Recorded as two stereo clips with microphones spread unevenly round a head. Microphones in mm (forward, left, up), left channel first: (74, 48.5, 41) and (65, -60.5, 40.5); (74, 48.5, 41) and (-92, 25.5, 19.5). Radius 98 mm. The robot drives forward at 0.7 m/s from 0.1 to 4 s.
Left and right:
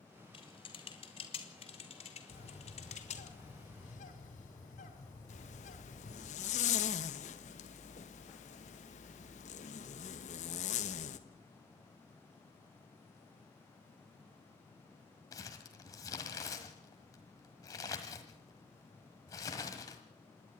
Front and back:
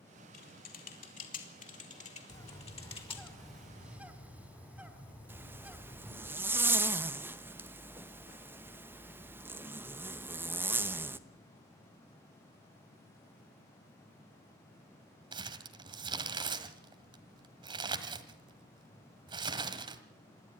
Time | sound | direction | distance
0.3 | typing on a keyboard | 40° left | 4.5 m
2.3 | a bird | 75° left | 3 m
5.3 | a zipper | 105° left | 0.9 m
15.3 | crumpling | 130° left | 1.4 m